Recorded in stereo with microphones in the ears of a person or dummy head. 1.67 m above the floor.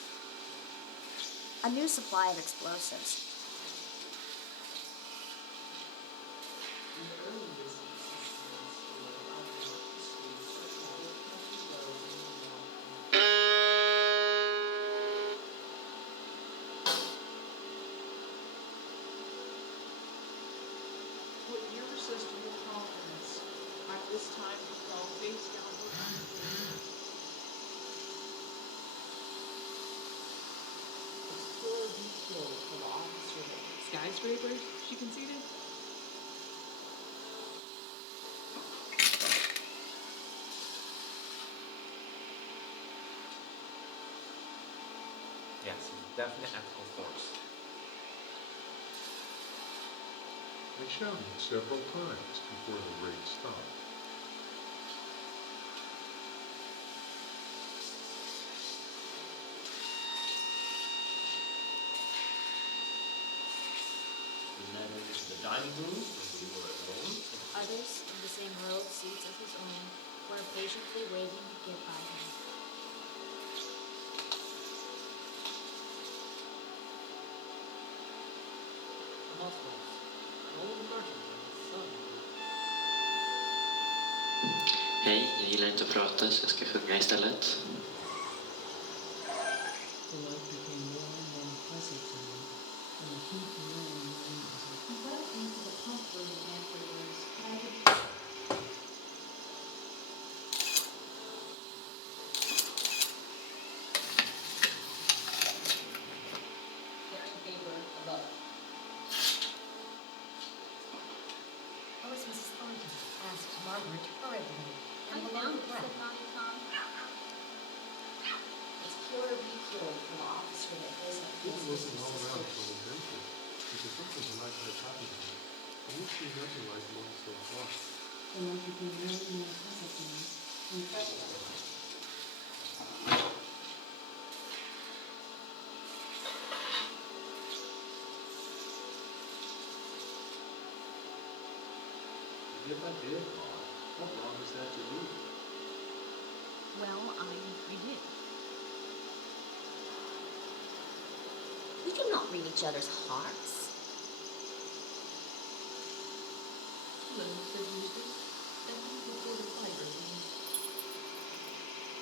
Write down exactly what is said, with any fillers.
A new supply of explosives. Put irresistible confidence. At this time, you fall face downward. Explore detail for the officer. Skyscrapers, she conceded. Yes, it's definite ethical force. I shouted several times before the raid stopped. We led him into the dining room where we were alone. Others in the same row of seats as his own were patiently waiting to get by him. The Muslims. Hej, jag gillar inte att prata så jag ska sjunga istället. Margaret hurriedly and below the breath. It's pure be cured for the officer that doesn't feel listen all around for the adventure. Because something like that happened to me. I wish you recognized one so far. The one who can really know perfectly and perfectly. If I did, what wrong is that to you? Well, I, I did. We do not read each other's hearts. Well, said Eustace, that people before the fire.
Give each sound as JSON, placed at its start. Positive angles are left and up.
{"t": 1.6, "sound": "a woman speaking", "side_deg": 60, "distance_m": 0.6}
{"t": 6.9, "sound": "a woman speaking", "side_deg": 70, "distance_m": 5.0}
{"t": 13.1, "sound": "a violin", "side_deg": -65, "distance_m": 0.5}
{"t": 16.9, "sound": "a snare drum", "side_deg": 30, "distance_m": 1.6}
{"t": 21.5, "sound": "a woman speaking", "side_deg": 40, "distance_m": 6.0}
{"t": 24.1, "sound": "a woman speaking", "side_deg": 70, "distance_m": 1.4}
{"t": 25.7, "sound": "a phone buzzing", "side_deg": 15, "distance_m": 6.0}
{"t": 31.3, "sound": "a woman speaking", "side_deg": -35, "distance_m": 1.2}
{"t": 33.8, "sound": "a man speaking", "side_deg": 55, "distance_m": 0.8}
{"t": 38.9, "sound": "crushing", "side_deg": 65, "distance_m": 1.0}
{"t": 45.6, "sound": "a man speaking", "side_deg": 10, "distance_m": 2.0}
{"t": 50.8, "sound": "a man speaking", "side_deg": 70, "distance_m": 1.8}
{"t": 59.8, "sound": "a violin", "side_deg": 75, "distance_m": 6.0}
{"t": 64.6, "sound": "a man speaking", "side_deg": 35, "distance_m": 4.5}
{"t": 67.5, "sound": "a woman speaking", "side_deg": 85, "distance_m": 1.1}
{"t": 74.1, "sound": "a crack", "side_deg": 20, "distance_m": 2.5}
{"t": 79.3, "sound": "a man speaking", "side_deg": -40, "distance_m": 1.6}
{"t": 82.3, "sound": "a violin", "side_deg": 10, "distance_m": 4.0}
{"t": 84.4, "sound": "singing", "side_deg": -70, "distance_m": 1.9}
{"t": 87.9, "sound": "a squeak", "side_deg": 20, "distance_m": 5.0}
{"t": 90.1, "sound": "a woman speaking", "side_deg": 40, "distance_m": 1.5}
{"t": 94.9, "sound": "a woman speaking", "side_deg": 30, "distance_m": 5.5}
{"t": 97.9, "sound": "a door slam", "side_deg": 20, "distance_m": 1.0}
{"t": 100.5, "sound": "a camera shutter", "side_deg": 40, "distance_m": 2.5}
{"t": 103.9, "sound": "chewing", "side_deg": 50, "distance_m": 1.1}
{"t": 107.1, "sound": "tearing paper", "side_deg": 25, "distance_m": 6.0}
{"t": 112.0, "sound": "a woman speaking", "side_deg": 0, "distance_m": 3.0}
{"t": 115.1, "sound": "a woman speaking", "side_deg": -75, "distance_m": 2.0}
{"t": 116.7, "sound": "an explosion", "side_deg": -90, "distance_m": 1.0}
{"t": 118.8, "sound": "a woman speaking", "side_deg": 50, "distance_m": 7.0}
{"t": 121.4, "sound": "a man speaking", "side_deg": 35, "distance_m": 1.4}
{"t": 128.3, "sound": "a woman speaking", "side_deg": 45, "distance_m": 4.5}
{"t": 130.9, "sound": "a drawer", "side_deg": 55, "distance_m": 3.0}
{"t": 136.2, "sound": "dishes clattering", "side_deg": 5, "distance_m": 2.5}
{"t": 142.5, "sound": "a man speaking", "side_deg": 20, "distance_m": 3.5}
{"t": 146.7, "sound": "a woman speaking", "side_deg": -80, "distance_m": 0.6}
{"t": 151.8, "sound": "a woman speaking", "side_deg": 20, "distance_m": 1.3}
{"t": 157.1, "sound": "a woman speaking", "side_deg": -65, "distance_m": 2.0}
{"t": 160.5, "sound": "keys jangling", "side_deg": -25, "distance_m": 0.9}